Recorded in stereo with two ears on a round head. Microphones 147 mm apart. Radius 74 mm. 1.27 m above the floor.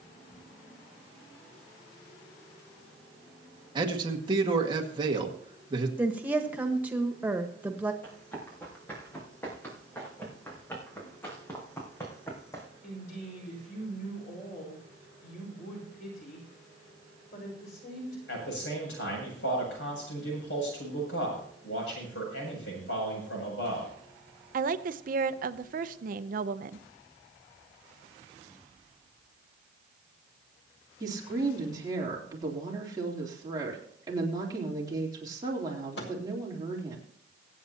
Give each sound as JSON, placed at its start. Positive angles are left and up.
{"t": 3.8, "sound": "a man speaking", "side_deg": -30, "distance_m": 1.8}
{"t": 6.0, "sound": "a woman speaking", "side_deg": -10, "distance_m": 1.3}
{"t": 8.0, "sound": "running footsteps", "side_deg": 10, "distance_m": 7.5}
{"t": 12.8, "sound": "a woman speaking", "side_deg": 55, "distance_m": 5.0}
{"t": 18.3, "sound": "a man speaking", "side_deg": 85, "distance_m": 7.5}
{"t": 24.5, "sound": "a woman speaking", "side_deg": -55, "distance_m": 0.7}
{"t": 31.0, "sound": "a woman speaking", "side_deg": -25, "distance_m": 3.5}
{"t": 36.0, "sound": "a microwave", "side_deg": 70, "distance_m": 2.5}